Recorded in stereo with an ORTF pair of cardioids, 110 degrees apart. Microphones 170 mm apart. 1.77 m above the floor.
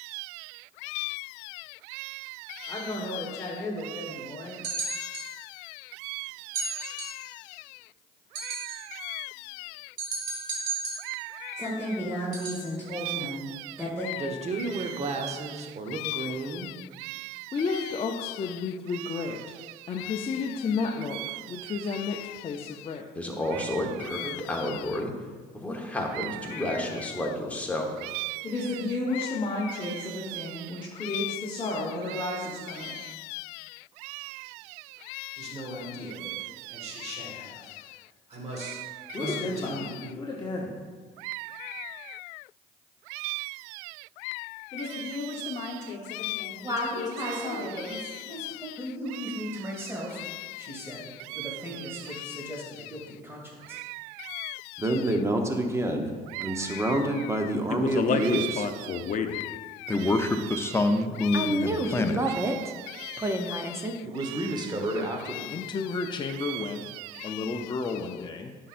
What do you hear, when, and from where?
2.7 s a man speaking: 20° left, 2 m
4.6 s a bell: 55° right, 2 m
11.6 s a woman speaking: 15° right, 2 m
14.2 s a woman speaking: 35° right, 0.9 m
17.5 s a woman speaking: 30° left, 0.5 m
23.1 s a man speaking: 5° left, 1.1 m
28.4 s a woman speaking: 25° left, 1.3 m
35.4 s a man speaking: 35° right, 2 m
39.1 s a man speaking: 25° left, 0.9 m
44.7 s a woman speaking: 40° left, 1.2 m
46.6 s a woman speaking: 25° right, 3 m
48.8 s a man speaking: 15° right, 2 m
54.8 s a man speaking: 15° right, 0.8 m
57.7 s a man speaking: 45° left, 0.6 m
59.9 s a man speaking: 15° left, 0.6 m
61.3 s a woman speaking: 15° right, 0.6 m
64.0 s a man speaking: 25° right, 1.3 m
65.5 s a man speaking: 25° left, 0.5 m